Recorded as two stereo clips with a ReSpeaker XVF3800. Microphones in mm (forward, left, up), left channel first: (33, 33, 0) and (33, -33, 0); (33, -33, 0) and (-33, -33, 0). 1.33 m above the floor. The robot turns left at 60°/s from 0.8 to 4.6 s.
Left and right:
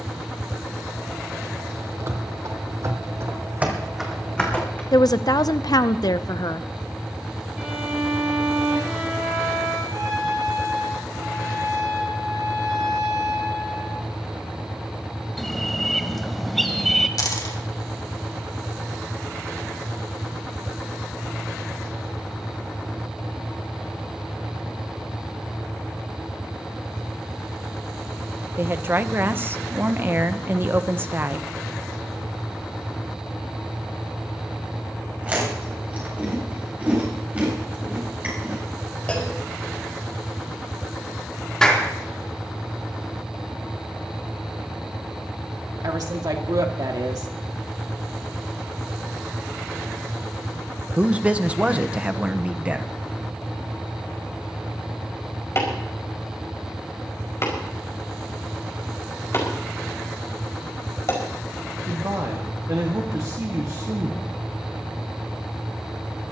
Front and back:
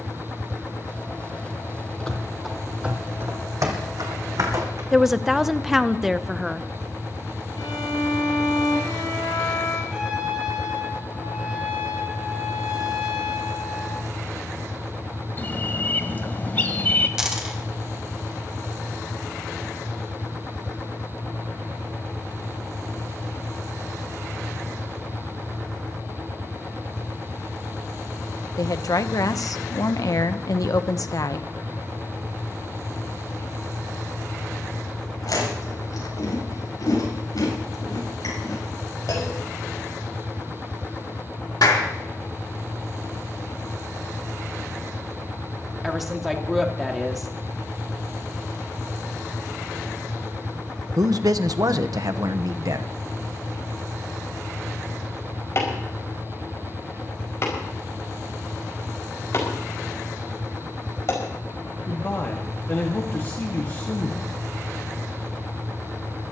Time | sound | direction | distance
2.1 | running footsteps | 70° right | 1.9 m
4.9 | a woman speaking | 95° left | 0.6 m
7.6 | a violin | 20° right | 9 m
9.9 | a trumpet | 105° right | 9.5 m
15.4 | a bird | 5° left | 1.2 m
17.2 | a dropped coin | 100° left | 3 m
28.6 | a woman speaking | 30° right | 0.8 m
35.2 | chewing | 25° right | 8.5 m
39.1 | a clunk | 20° left | 4.5 m
41.6 | a clap | 10° left | 3.5 m
45.8 | a woman speaking | 90° right | 2 m
51.0 | a man speaking | 160° right | 0.9 m
55.5 | chopping | 45° left | 5.5 m
61.9 | a man speaking | 55° right | 1.7 m